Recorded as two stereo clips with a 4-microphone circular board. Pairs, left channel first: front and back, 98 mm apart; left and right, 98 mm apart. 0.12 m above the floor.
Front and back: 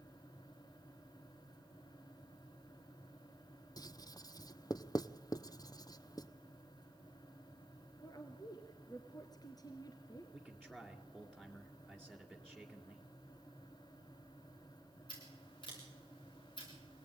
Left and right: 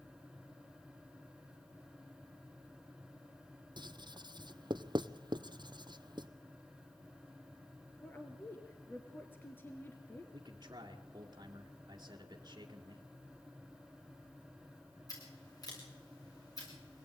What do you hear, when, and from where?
3.8 s writing: 50° right, 0.9 m
8.0 s a woman speaking: 30° left, 1.9 m
10.3 s a man speaking: 85° right, 2 m
15.1 s scissors: 40° left, 9 m